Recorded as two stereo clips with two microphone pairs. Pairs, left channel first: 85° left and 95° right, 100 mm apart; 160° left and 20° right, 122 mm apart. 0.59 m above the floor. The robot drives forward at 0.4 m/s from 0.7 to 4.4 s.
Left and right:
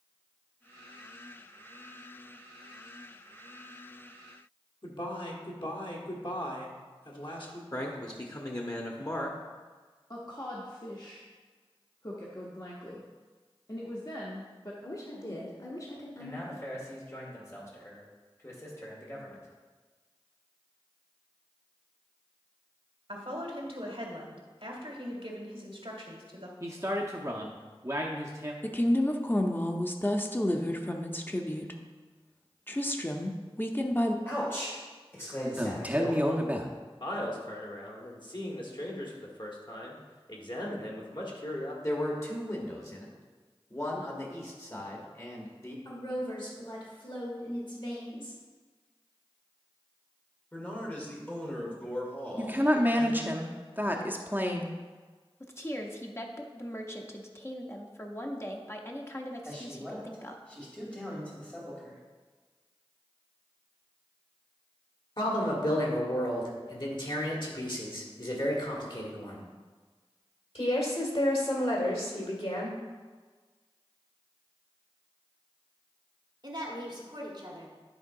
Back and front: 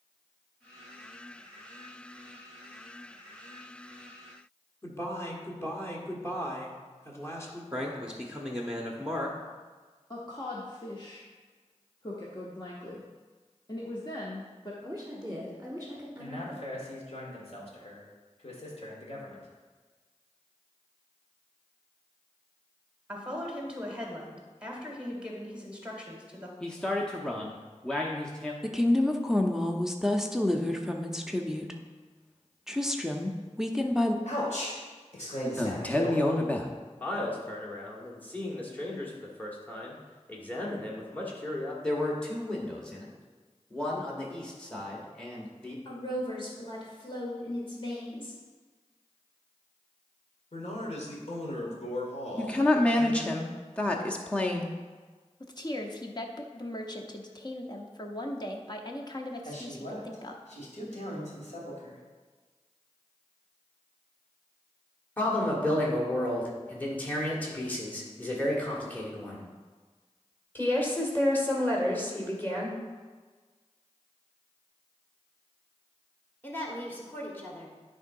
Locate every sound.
4.8 s a man speaking: 95° left, 1.5 m
7.7 s a man speaking: 60° left, 0.8 m
10.1 s a woman speaking: 115° left, 0.9 m
14.8 s a woman speaking: 50° left, 1.3 m
16.2 s a man speaking: 140° left, 2 m
23.1 s a woman speaking: 100° right, 1.7 m
26.6 s a man speaking: 125° right, 0.7 m
28.6 s a woman speaking: 60° left, 0.6 m
34.2 s a man speaking: 145° left, 2.5 m
35.6 s a man speaking: 145° right, 0.7 m
37.0 s a man speaking: 85° left, 1.5 m
41.8 s a man speaking: 85° left, 1.4 m
45.9 s a woman speaking: 115° left, 2 m
50.5 s a man speaking: 155° left, 1.9 m
52.4 s a woman speaking: 135° right, 0.8 m
55.4 s a woman speaking: 130° left, 0.8 m
59.5 s a man speaking: 160° left, 2.5 m
65.2 s a man speaking: 85° left, 1.8 m
70.5 s a woman speaking: 85° left, 2.0 m
76.4 s a woman speaking: 130° right, 1.7 m